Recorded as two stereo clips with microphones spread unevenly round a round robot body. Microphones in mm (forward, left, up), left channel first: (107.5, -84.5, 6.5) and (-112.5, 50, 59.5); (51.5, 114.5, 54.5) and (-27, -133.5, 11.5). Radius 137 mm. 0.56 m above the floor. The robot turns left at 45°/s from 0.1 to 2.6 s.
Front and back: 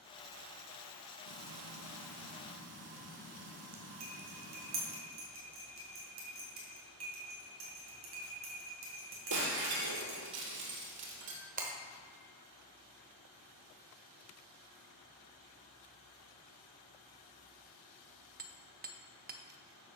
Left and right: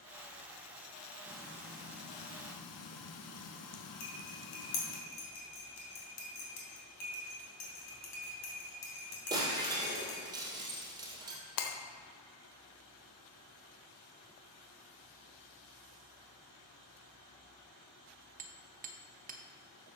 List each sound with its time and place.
1.3 s frying: 165° left, 1.3 m; by 5.0 s 105° left, 1.3 m
4.0 s cutlery clinking: 105° left, 3 m
9.3 s breaking glass: 175° left, 3 m
11.6 s breaking glass: 85° left, 1.2 m
18.4 s hammering: 155° right, 1.0 m